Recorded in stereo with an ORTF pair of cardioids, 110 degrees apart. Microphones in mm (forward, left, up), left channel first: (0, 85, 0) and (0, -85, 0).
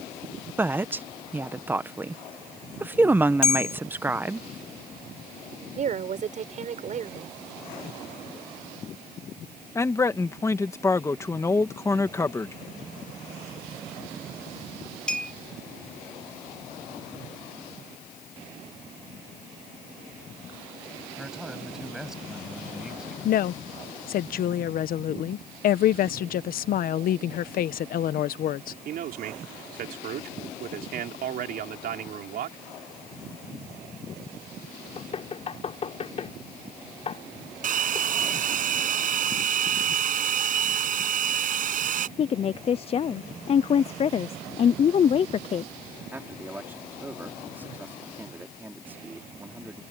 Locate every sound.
0.6 s a woman speaking: 10° right
3.4 s a bell: 45° left
5.8 s a woman speaking: 45° right
9.8 s a man speaking: 15° left
15.1 s a clink: 5° left
21.2 s a man speaking: 5° right
23.2 s a woman speaking: 60° left
28.9 s a man speaking: 65° right
35.0 s knocking: 40° left
37.6 s a hair dryer: 55° right
42.2 s a woman speaking: 35° left
46.1 s a man speaking: 10° right